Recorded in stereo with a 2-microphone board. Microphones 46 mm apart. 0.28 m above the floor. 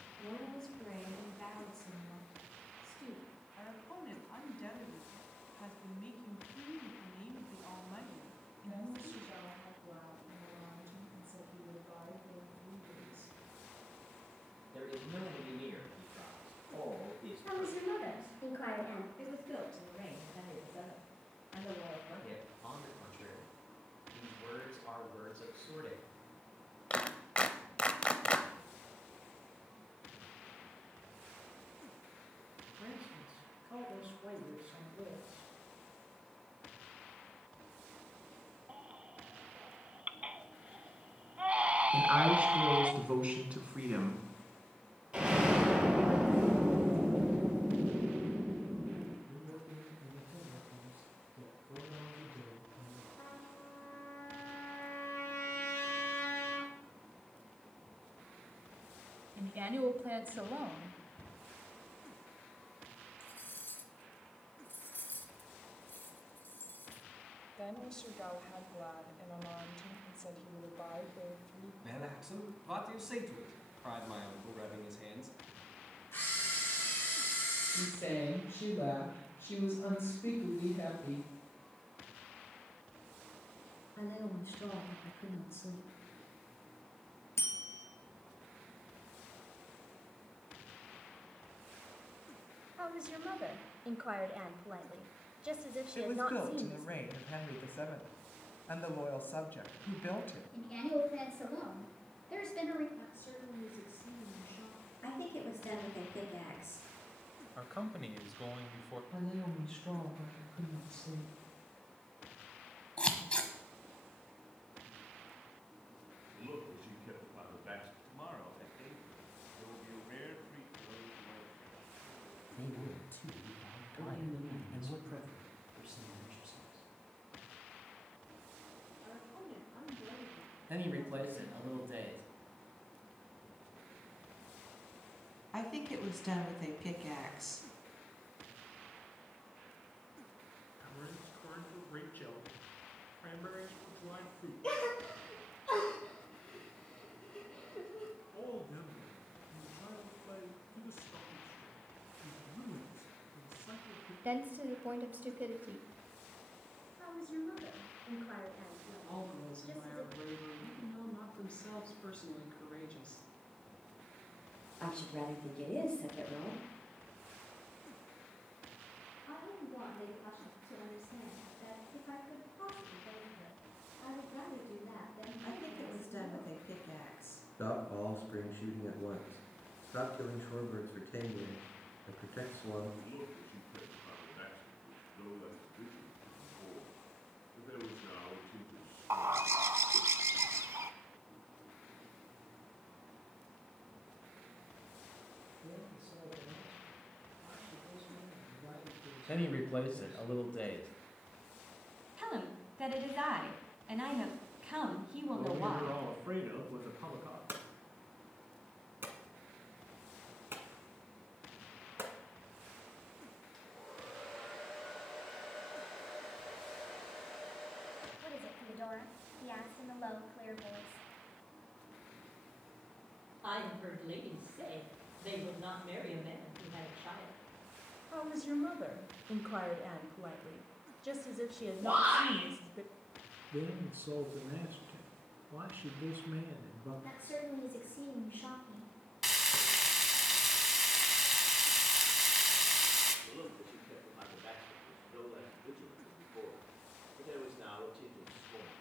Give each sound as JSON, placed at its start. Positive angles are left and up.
{"t": 0.2, "sound": "a woman speaking", "side_deg": 10, "distance_m": 5.5}
{"t": 3.6, "sound": "a woman speaking", "side_deg": 25, "distance_m": 1.9}
{"t": 8.7, "sound": "a woman speaking", "side_deg": -55, "distance_m": 4.0}
{"t": 14.7, "sound": "a man speaking", "side_deg": -15, "distance_m": 8.5}
{"t": 17.4, "sound": "a woman speaking", "side_deg": 65, "distance_m": 4.5}
{"t": 19.2, "sound": "a woman speaking", "side_deg": 20, "distance_m": 6.0}
{"t": 22.1, "sound": "a man speaking", "side_deg": 25, "distance_m": 6.0}
{"t": 26.9, "sound": "a clap", "side_deg": 25, "distance_m": 0.8}
{"t": 32.8, "sound": "a man speaking", "side_deg": -25, "distance_m": 4.0}
{"t": 38.7, "sound": "a baby crying", "side_deg": -30, "distance_m": 0.6}
{"t": 41.9, "sound": "a woman speaking", "side_deg": -30, "distance_m": 2.5}
{"t": 45.1, "sound": "an explosion", "side_deg": -20, "distance_m": 3.0}
{"t": 49.3, "sound": "a man speaking", "side_deg": -50, "distance_m": 5.0}
{"t": 53.2, "sound": "a trumpet", "side_deg": 70, "distance_m": 3.5}
{"t": 59.4, "sound": "a woman speaking", "side_deg": -45, "distance_m": 1.2}
{"t": 61.2, "sound": "a cupboard door", "side_deg": 30, "distance_m": 2.5}
{"t": 63.2, "sound": "cutlery clinking", "side_deg": 50, "distance_m": 1.0}
{"t": 67.6, "sound": "a woman speaking", "side_deg": 15, "distance_m": 1.2}
{"t": 71.8, "sound": "a man speaking", "side_deg": -10, "distance_m": 2.5}
{"t": 76.1, "sound": "a camera shutter", "side_deg": 65, "distance_m": 5.5}
{"t": 77.7, "sound": "a woman speaking", "side_deg": 60, "distance_m": 4.5}
{"t": 84.0, "sound": "a woman speaking", "side_deg": 65, "distance_m": 3.0}
{"t": 87.4, "sound": "a bell", "side_deg": 75, "distance_m": 1.6}
{"t": 92.8, "sound": "a woman speaking", "side_deg": -20, "distance_m": 1.0}
{"t": 96.0, "sound": "a woman speaking", "side_deg": 45, "distance_m": 1.6}
{"t": 100.5, "sound": "a woman speaking", "side_deg": 15, "distance_m": 4.5}
{"t": 103.0, "sound": "a woman speaking", "side_deg": 55, "distance_m": 5.5}
{"t": 105.0, "sound": "a woman speaking", "side_deg": 75, "distance_m": 4.5}
{"t": 107.6, "sound": "a man speaking", "side_deg": 0, "distance_m": 1.1}
{"t": 109.1, "sound": "a woman speaking", "side_deg": 15, "distance_m": 8.0}
{"t": 113.0, "sound": "scissors", "side_deg": 25, "distance_m": 1.4}
{"t": 116.3, "sound": "a man speaking", "side_deg": -20, "distance_m": 2.5}
{"t": 118.0, "sound": "a man speaking", "side_deg": 25, "distance_m": 1.9}
{"t": 122.5, "sound": "a man speaking", "side_deg": 45, "distance_m": 1.6}
{"t": 124.0, "sound": "a man speaking", "side_deg": -20, "distance_m": 6.0}
{"t": 129.0, "sound": "a woman speaking", "side_deg": -15, "distance_m": 7.0}
{"t": 130.7, "sound": "a man speaking", "side_deg": -45, "distance_m": 2.5}
{"t": 135.5, "sound": "a woman speaking", "side_deg": 5, "distance_m": 2.5}
{"t": 140.8, "sound": "a man speaking", "side_deg": 45, "distance_m": 3.0}
{"t": 144.6, "sound": "a gasp", "side_deg": 20, "distance_m": 3.0}
{"t": 148.3, "sound": "a man speaking", "side_deg": 70, "distance_m": 2.5}
{"t": 154.2, "sound": "a woman speaking", "side_deg": -40, "distance_m": 1.2}
{"t": 157.0, "sound": "a woman speaking", "side_deg": 20, "distance_m": 4.5}
{"t": 159.0, "sound": "a woman speaking", "side_deg": 25, "distance_m": 4.0}
{"t": 164.8, "sound": "a woman speaking", "side_deg": 20, "distance_m": 6.0}
{"t": 169.3, "sound": "a woman speaking", "side_deg": 65, "distance_m": 3.5}
{"t": 175.4, "sound": "a woman speaking", "side_deg": 60, "distance_m": 3.0}
{"t": 177.6, "sound": "a man speaking", "side_deg": 60, "distance_m": 3.5}
{"t": 183.0, "sound": "a man speaking", "side_deg": 60, "distance_m": 4.0}
{"t": 189.1, "sound": "a bird", "side_deg": -80, "distance_m": 0.5}
{"t": 195.6, "sound": "a man speaking", "side_deg": -20, "distance_m": 5.0}
{"t": 199.3, "sound": "a man speaking", "side_deg": 30, "distance_m": 1.1}
{"t": 202.2, "sound": "a woman speaking", "side_deg": -25, "distance_m": 2.0}
{"t": 205.3, "sound": "a man speaking", "side_deg": -55, "distance_m": 2.5}
{"t": 207.5, "sound": "hammering", "side_deg": -60, "distance_m": 1.7}
{"t": 213.5, "sound": "a hair dryer", "side_deg": 10, "distance_m": 5.0}
{"t": 218.2, "sound": "a woman speaking", "side_deg": 40, "distance_m": 1.6}
{"t": 223.4, "sound": "a woman speaking", "side_deg": -30, "distance_m": 8.0}
{"t": 228.1, "sound": "a woman speaking", "side_deg": -5, "distance_m": 1.0}
{"t": 231.8, "sound": "a shout", "side_deg": -35, "distance_m": 5.0}
{"t": 233.5, "sound": "a man speaking", "side_deg": -50, "distance_m": 2.5}
{"t": 237.0, "sound": "a woman speaking", "side_deg": 45, "distance_m": 7.5}
{"t": 239.2, "sound": "frying", "side_deg": -5, "distance_m": 1.6}
{"t": 243.2, "sound": "a man speaking", "side_deg": -10, "distance_m": 8.5}